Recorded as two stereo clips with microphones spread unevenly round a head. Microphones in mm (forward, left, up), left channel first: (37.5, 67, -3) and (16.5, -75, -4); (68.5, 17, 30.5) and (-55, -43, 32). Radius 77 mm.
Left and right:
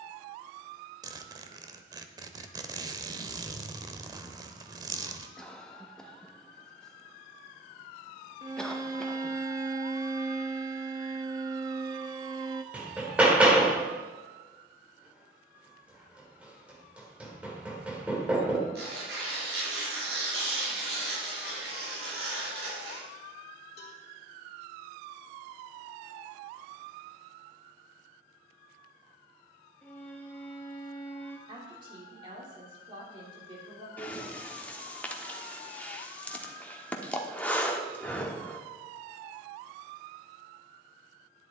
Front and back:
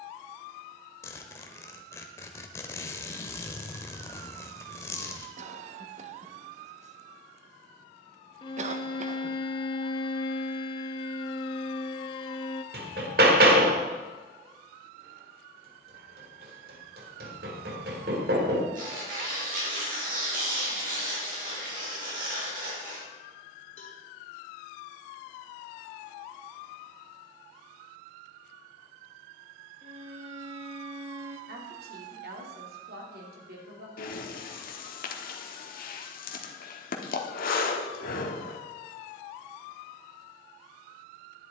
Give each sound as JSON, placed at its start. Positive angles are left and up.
{"t": 1.0, "sound": "a zipper", "azimuth_deg": -40, "distance_m": 1.0}
{"t": 5.4, "sound": "a cough", "azimuth_deg": 170, "distance_m": 0.8}
{"t": 8.4, "sound": "a violin", "azimuth_deg": -30, "distance_m": 0.7}
{"t": 12.7, "sound": "hammering", "azimuth_deg": 180, "distance_m": 1.5}
{"t": 18.8, "sound": "tearing paper", "azimuth_deg": -125, "distance_m": 5.5}
{"t": 23.8, "sound": "a cowbell", "azimuth_deg": 70, "distance_m": 2.0}
{"t": 29.8, "sound": "a violin", "azimuth_deg": 165, "distance_m": 1.5}
{"t": 31.5, "sound": "a woman speaking", "azimuth_deg": -160, "distance_m": 3.0}
{"t": 34.0, "sound": "breathing", "azimuth_deg": 0, "distance_m": 1.3}